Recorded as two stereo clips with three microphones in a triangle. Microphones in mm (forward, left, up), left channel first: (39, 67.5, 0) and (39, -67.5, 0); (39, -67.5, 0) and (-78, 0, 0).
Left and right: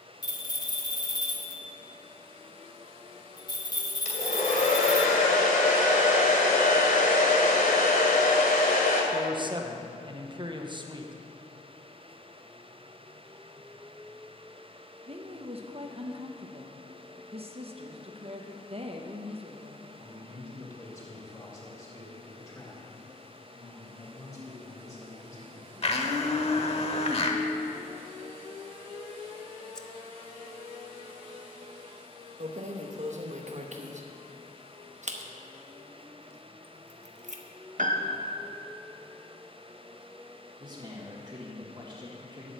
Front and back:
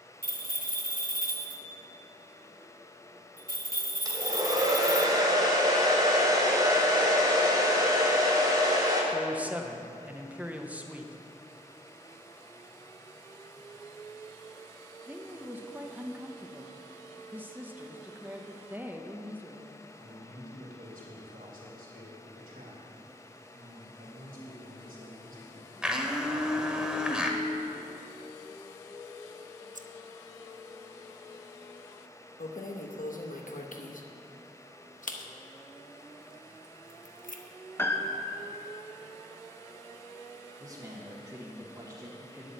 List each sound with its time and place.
0.2 s a bell: 150° left, 1.1 m
4.0 s a hair dryer: 90° left, 2 m
9.1 s a man speaking: 130° right, 1.0 m
15.1 s a woman speaking: 130° right, 0.8 m
20.0 s a man speaking: 155° left, 3.5 m
25.8 s a blender: 70° left, 1.1 m
29.8 s keys jangling: 175° left, 0.6 m
32.4 s keys jangling: 55° right, 1.0 m
37.8 s a piano: 105° right, 0.9 m
40.6 s a man speaking: 145° right, 1.3 m